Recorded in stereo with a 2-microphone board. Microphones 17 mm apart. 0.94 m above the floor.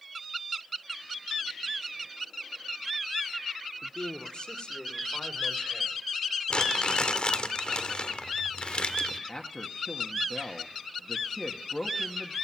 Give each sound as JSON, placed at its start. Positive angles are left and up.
{"t": 3.8, "sound": "a man speaking", "side_deg": 65, "distance_m": 1.5}
{"t": 6.5, "sound": "crumpling", "side_deg": 70, "distance_m": 1.6}
{"t": 9.3, "sound": "a man speaking", "side_deg": 50, "distance_m": 1.6}